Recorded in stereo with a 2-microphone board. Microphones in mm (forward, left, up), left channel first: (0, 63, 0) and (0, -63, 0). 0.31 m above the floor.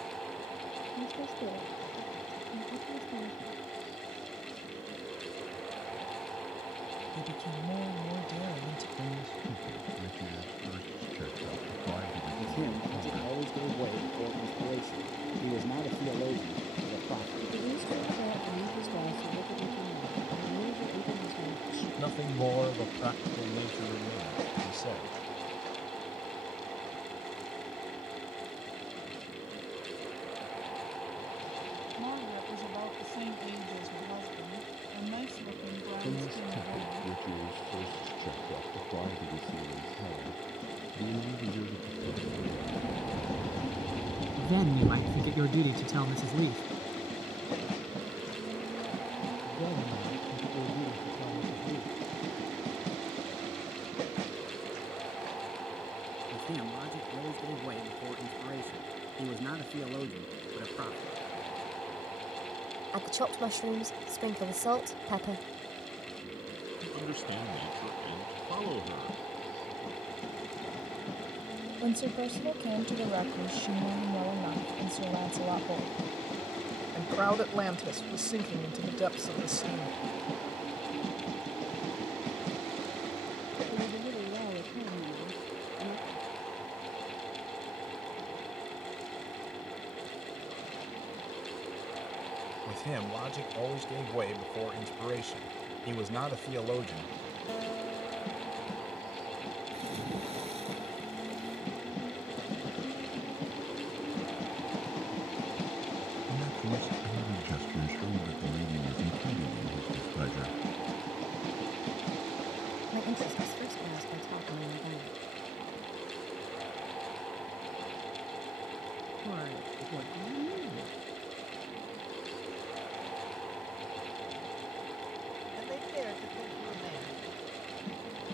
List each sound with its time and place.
1.0 s a woman speaking: 70° left (ahead or behind)
7.2 s a woman speaking: 50° left (ahead or behind)
9.0 s a man speaking: 5° right (ahead or behind)
12.4 s a man speaking: 30° left (ahead or behind)
17.4 s a woman speaking: 85° left
22.0 s a man speaking: 35° left (ahead or behind)
32.0 s a woman speaking: 55° right (ahead or behind)
36.0 s a man speaking: 35° left (ahead or behind)
42.0 s a door slam: 35° left (ahead or behind)
44.4 s a man speaking: 30° right (ahead or behind)
49.5 s a man speaking: 50° left (ahead or behind)
56.3 s a man speaking: 15° right (ahead or behind)
62.9 s a woman speaking: 30° right (ahead or behind)
66.8 s a man speaking: 45° right (ahead or behind)
71.8 s a woman speaking: 45° right (ahead or behind)
76.9 s a woman speaking: 5° right (ahead or behind)
83.7 s a woman speaking: 75° right (ahead or behind)
92.7 s a man speaking: centre (ahead or behind)
97.5 s a guitar: 20° left (ahead or behind)
99.7 s a splash: 55° right (ahead or behind)
106.3 s a man speaking: 20° right (ahead or behind)
112.9 s a woman speaking: 75° right (ahead or behind)
119.2 s a woman speaking: 35° right (ahead or behind)
125.6 s a man speaking: 5° right (ahead or behind)